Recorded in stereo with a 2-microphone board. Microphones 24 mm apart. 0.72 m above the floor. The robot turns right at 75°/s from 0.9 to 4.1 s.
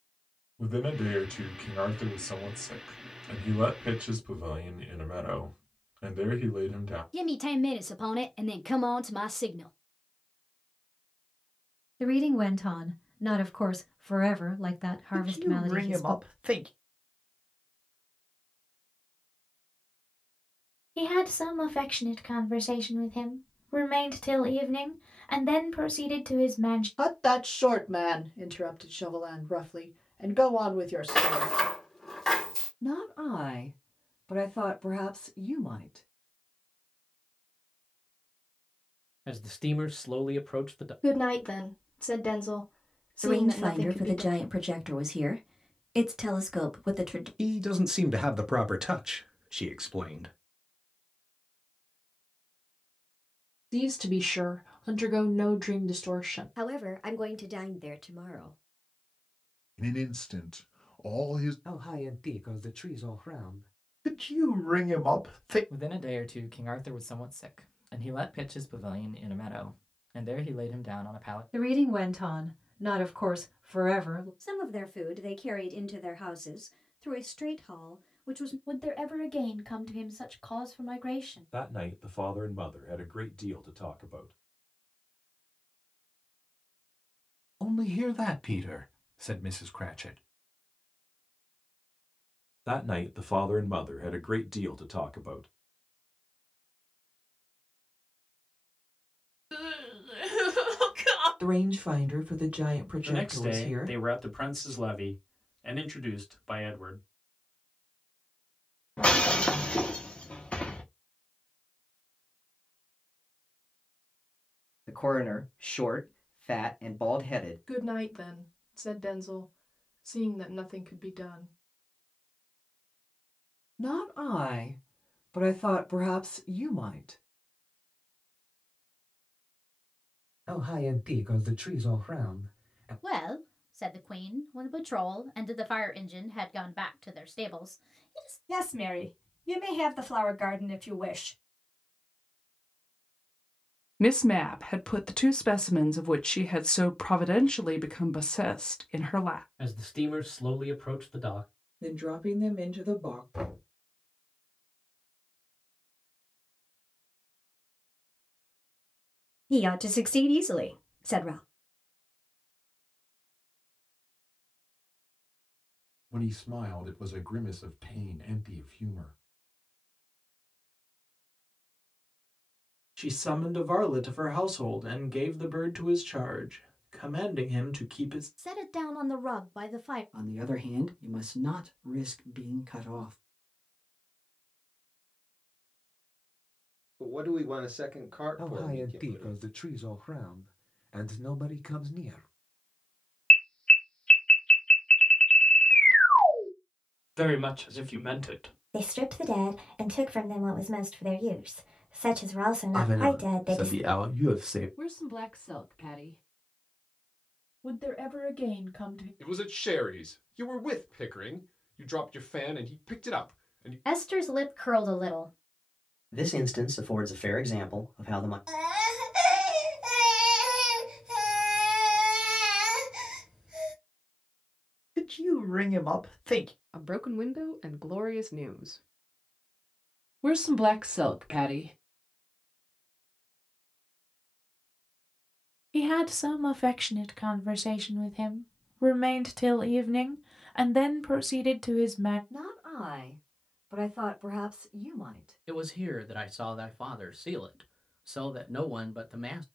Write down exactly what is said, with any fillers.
Within a day or two King Arthur was somewhat sick, and he let pitch his pavilion in a meadow, and there he laid him down. Give me ten minutes upon it, and then come on to my signal. The reading went on, not of course forever like that harvest melody. Bring him up. Think. He had some affectionate conversation with him, remained till evening, and then proceeded to his mansion. Cut that short, man, interrupted Chauvelin roughly, and go on with your story. Not I, but I thought perhaps you might. As the steamer slowly approached the dock. Good night, then, said Denzel. The rangefinder for the giant projector was here. Its telescope with the tra- He doesn't seem to have the proper touch, she explained. These, to be sure, undergo no dream distortion. However, I'm going to dine there tomorrow. In an instant, all his... How high and thick are the trees all round? Could you ring him up? Thick. Within a day or two, King Arthur was somewhat sick, and he let pitch his pavilion in a meadow, and there he laid him down on a pallet. The reading went on, not of course forever. Some of their food they carried into their houses, through a straight hall, which was, would there ever again come to him such cause for migration? That night the father and mother had a great deal to talk about. Only hear that, Peter, said Missus Cratchit. That night the father and mother had a great deal to talk about. The rangefinder for the giant projector the next day, was here. They were at the Prince's levee, and introduced by Edward. The coroner, short, fat, and bald-headed. Good night, then, said Denzel, seeing that nothing could be done. Not I, but I thought perhaps you might. How high and thick are the trees all round? Well, said the Queen, when the patrol and the fire engine had gone back to their stables. Yes, yes, Mary. You may have the flower garden if you wish. Miss Mapp had put the two specimens of which she had so providentially become possessed in her lap. As the steamer slowly approached the dock, then dropping them into the box. He ought to succeed easily, said Ralph. When he smiled, it was a grimace of pain, empty of humor. She summoned a varlet of her household and gave the bird to his charge, commanding him to keep it. Set it down on the rug by the fire. On the other hand, you must not risk being cut off. But what do we want a second cart for? How high and thick are the trees all round, and nobody comes near. Very much as if you meant it. They stripped the dead and took from them what was most for their use. Such as were also not quite dead, they said the owl, you have saved. Where's some black silk, Patty? Would there ever again come to... It was at Sherry's. You were with Pickering. You dropped your fan and he picked it up. And you... Esther's lip curled a little. This instance affords a fair example of how the... Could you ring him up? Think. A broken window and glorious news. Where's some black silk, Patty? He had some affectionate conversation with him, remained till evening, and then proceeded to his man. Not I, but I thought perhaps you might. It was here that I saw thy father seal it, so that no one but the master...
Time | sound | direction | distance
0.6 | a man speaking | 30° left | 1.6 m
7.1 | a woman speaking | 10° left (ahead or behind) | 0.6 m
12.0 | a woman speaking | 15° left (ahead or behind) | 0.7 m
15.1 | a man speaking | 50° right (ahead or behind) | 0.7 m
21.0 | a woman speaking | 65° left (ahead or behind) | 1.2 m
27.0 | a woman speaking | 30° left (ahead or behind) | 1.2 m
31.1 | a rattle | 20° left (ahead or behind) | 1.2 m
32.8 | a woman speaking | 35° left (ahead or behind) | 0.6 m
39.3 | a man speaking | 20° left (ahead or behind) | 0.5 m
41.0 | a woman speaking | 60° left (ahead or behind) | 0.9 m
43.2 | a woman speaking | 20° right (ahead or behind) | 0.8 m
47.4 | a man speaking | 25° right (ahead or behind) | 0.6 m
53.7 | a woman speaking | 5° left (ahead or behind) | 0.9 m
56.6 | a woman speaking | 5° right (ahead or behind) | 0.6 m
59.8 | a man speaking | 25° left (ahead or behind) | 0.5 m
61.6 | a man speaking | 30° left (ahead or behind) | 0.8 m
64.0 | a man speaking | 15° left (ahead or behind) | 0.9 m
65.7 | a man speaking | 25° left (ahead or behind) | 0.8 m
71.5 | a woman speaking | 25° right (ahead or behind) | 1.5 m
74.4 | a woman speaking | 25° left (ahead or behind) | 1.1 m
78.7 | a woman speaking | 20° left (ahead or behind) | 1.7 m
81.5 | a man speaking | 40° left (ahead or behind) | 1.6 m
87.6 | a man speaking | 20° left (ahead or behind) | 0.7 m
92.7 | a man speaking | 5° right (ahead or behind) | 0.6 m
99.5 | crying | 25° right (ahead or behind) | 0.9 m
101.4 | a woman speaking | 65° right (ahead or behind) | 1.4 m
103.0 | a man speaking | 10° left (ahead or behind) | 1.5 m
109.0 | breaking glass | 55° left (ahead or behind) | 0.7 m
114.9 | a man speaking | 55° left (ahead or behind) | 0.8 m
117.7 | a woman speaking | 20° left (ahead or behind) | 1.3 m
123.8 | a woman speaking | 45° left (ahead or behind) | 0.9 m
130.5 | a man speaking | 50° right (ahead or behind) | 1.7 m
133.0 | a woman speaking | 5° left (ahead or behind) | 0.6 m
138.5 | a woman speaking | 15° left (ahead or behind) | 2.0 m
144.0 | a woman speaking | 40° left (ahead or behind) | 0.6 m
149.6 | a man speaking | 20° left (ahead or behind) | 1.8 m
151.8 | a woman speaking | 55° right (ahead or behind) | 1.3 m
153.3 | knocking | 15° right (ahead or behind) | 1.3 m
159.5 | a woman speaking | 40° left (ahead or behind) | 0.7 m
166.1 | a man speaking | 10° left (ahead or behind) | 1.6 m
173.0 | a man speaking | 25° right (ahead or behind) | 1.6 m
178.4 | a woman speaking | 10° right (ahead or behind) | 0.5 m
180.1 | a man speaking | 40° right (ahead or behind) | 1.0 m
187.0 | a man speaking | 65° right (ahead or behind) | 1.0 m
188.4 | a man speaking | 45° left (ahead or behind) | 0.8 m
193.3 | an alarm | 45° left (ahead or behind) | 0.6 m
197.2 | a woman speaking | 10° left (ahead or behind) | 1.3 m
198.7 | a woman speaking | 50° right (ahead or behind) | 1.3 m
202.7 | a man speaking | 25° right (ahead or behind) | 0.8 m
204.8 | a woman speaking | 55° left (ahead or behind) | 1.9 m
207.6 | a woman speaking | 65° left (ahead or behind) | 1.1 m
209.2 | a man speaking | 45° left (ahead or behind) | 1.0 m
213.8 | a woman speaking | 35° left (ahead or behind) | 0.9 m
216.1 | a man speaking | 55° left (ahead or behind) | 1.3 m
218.5 | a baby crying | 35° right (ahead or behind) | 1.1 m
225.0 | a man speaking | 35° left (ahead or behind) | 0.8 m
226.7 | a woman speaking | 30° right (ahead or behind) | 0.5 m
230.2 | a woman speaking | 40° right (ahead or behind) | 0.7 m
235.7 | a woman speaking | centre (ahead or behind) | 0.7 m
242.3 | a woman speaking | 45° right (ahead or behind) | 1.3 m
245.5 | a man speaking | 25° right (ahead or behind) | 0.7 m